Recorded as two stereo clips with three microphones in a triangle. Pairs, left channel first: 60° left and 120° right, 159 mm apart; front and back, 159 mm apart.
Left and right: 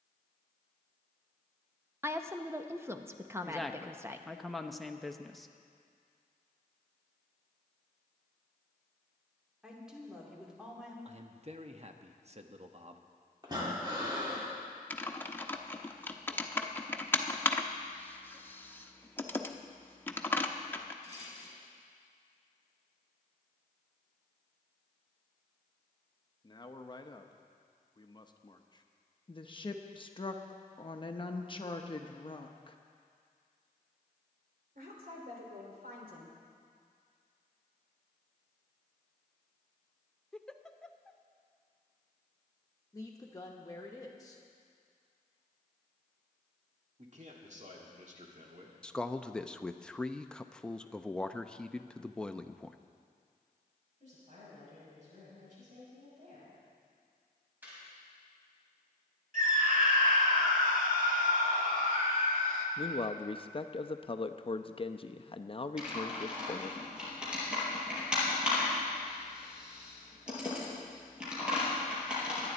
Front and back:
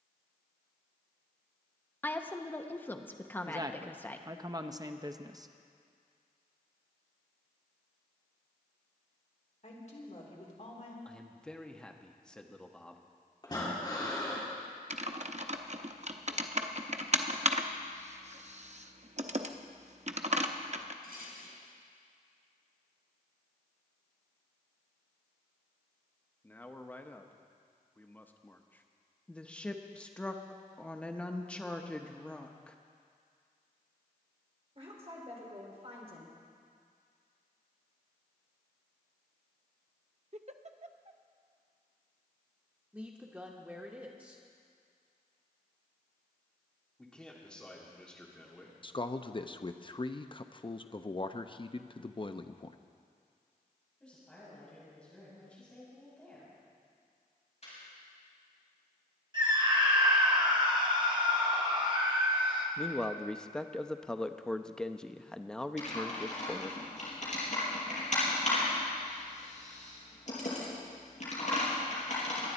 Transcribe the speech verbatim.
I have some little influence with combating Exactly. Vicious Say. I come on the same business. "I am very happy," said little Bob. Now we're right up. We must march. The ship struck on an uncharted rock. Perhaps I'd better go and find him. Leave the gun where it is. We can't decide, Mister Fenwick. Scald this with three cupfuls of water heated to the boiling point. There's a firelight in this room. Did she say anything up there? Meanwhile, the respect of the public towards Genji had now returned to its former heights.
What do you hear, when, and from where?
2.0 s a woman speaking: 65° right, 0.7 m
3.4 s a woman speaking: 150° left, 0.6 m
9.6 s a woman speaking: 35° right, 3 m
11.1 s a man speaking: 85° right, 0.9 m
13.4 s breathing: 60° right, 2.5 m
14.9 s typing on a keyboard: 135° left, 0.6 m
21.0 s a rattle: 165° right, 3 m
26.4 s a man speaking: 65° left, 0.7 m
29.3 s a woman speaking: 75° left, 0.8 m
34.8 s a woman speaking: 135° right, 3 m
40.3 s a giggle: 145° left, 0.5 m
42.9 s a woman speaking: 105° left, 1.1 m
47.0 s a man speaking: 85° right, 1.8 m
48.8 s a man speaking: 20° right, 0.5 m
54.0 s a woman speaking: 85° right, 6.5 m
57.6 s laughter: 40° right, 6.5 m
59.3 s a scream: 125° right, 2 m
62.8 s a man speaking: 85° left, 0.5 m
65.8 s typing on a keyboard: 35° right, 4.5 m